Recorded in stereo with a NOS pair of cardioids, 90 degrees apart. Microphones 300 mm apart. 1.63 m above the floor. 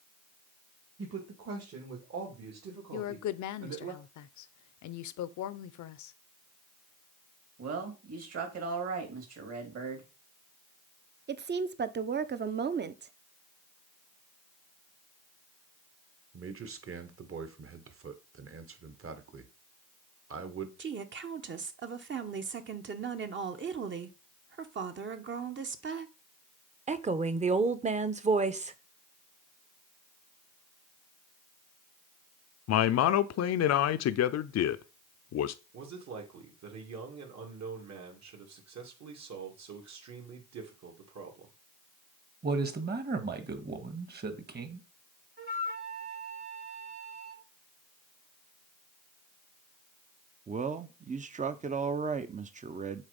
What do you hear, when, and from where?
1.0 s a woman speaking: 45° right, 2 m; by 3.9 s 70° right, 3.5 m
2.9 s a woman speaking: 70° left, 0.8 m
7.6 s a man speaking: 55° right, 3 m
11.3 s a woman speaking: 35° right, 0.9 m
16.3 s a man speaking: 45° right, 1.6 m
20.8 s a woman speaking: 40° right, 1.1 m
26.9 s a woman speaking: 25° right, 1.0 m
32.7 s a man speaking: 55° left, 0.6 m
35.7 s a man speaking: 60° right, 2.5 m
42.4 s a man speaking: 35° right, 1.7 m
45.4 s a flute: 40° right, 2.5 m
50.5 s a man speaking: 25° right, 0.7 m